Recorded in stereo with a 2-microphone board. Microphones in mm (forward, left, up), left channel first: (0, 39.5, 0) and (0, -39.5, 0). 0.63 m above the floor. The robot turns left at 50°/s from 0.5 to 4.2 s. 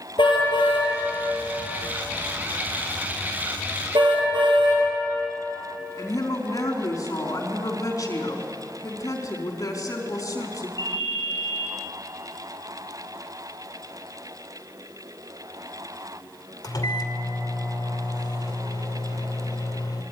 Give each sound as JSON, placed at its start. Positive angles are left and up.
{"t": 0.2, "sound": "a car horn", "side_deg": 90, "distance_m": 7.0}
{"t": 6.0, "sound": "a woman speaking", "side_deg": 45, "distance_m": 5.0}
{"t": 10.8, "sound": "a ringtone", "side_deg": -50, "distance_m": 4.0}
{"t": 16.6, "sound": "a microwave", "side_deg": 55, "distance_m": 2.0}